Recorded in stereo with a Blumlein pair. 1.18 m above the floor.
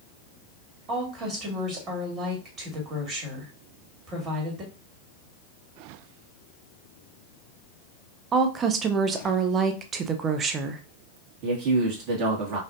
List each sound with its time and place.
0.9 s a woman speaking: 30° right, 1.9 m
8.3 s a woman speaking: 25° right, 0.7 m
11.4 s a man speaking: 40° right, 1.7 m